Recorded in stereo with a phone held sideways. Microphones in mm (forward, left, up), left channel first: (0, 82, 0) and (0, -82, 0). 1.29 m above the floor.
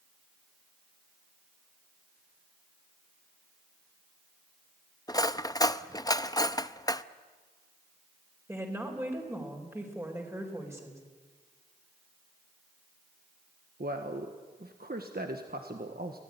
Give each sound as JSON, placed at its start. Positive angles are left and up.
{"t": 5.1, "sound": "cutlery clinking", "side_deg": 25, "distance_m": 0.6}
{"t": 8.5, "sound": "a woman speaking", "side_deg": -15, "distance_m": 4.0}
{"t": 13.8, "sound": "a man speaking", "side_deg": -70, "distance_m": 1.4}